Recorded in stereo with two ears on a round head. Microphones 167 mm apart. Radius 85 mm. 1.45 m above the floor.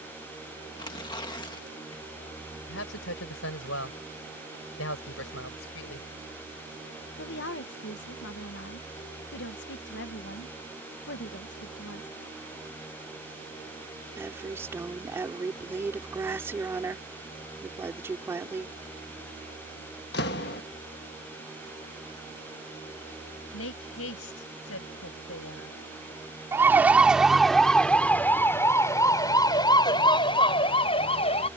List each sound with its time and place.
0.8 s tearing paper: 25° left (ahead or behind)
2.7 s a man speaking: 75° left (ahead or behind)
7.2 s a woman speaking: 70° left (ahead or behind)
14.2 s a woman speaking: 15° right (ahead or behind)
20.1 s a door slam: 55° left (ahead or behind)
23.5 s a woman speaking: 85° left
26.5 s a siren: 15° right (ahead or behind); by 31.5 s 35° left (ahead or behind)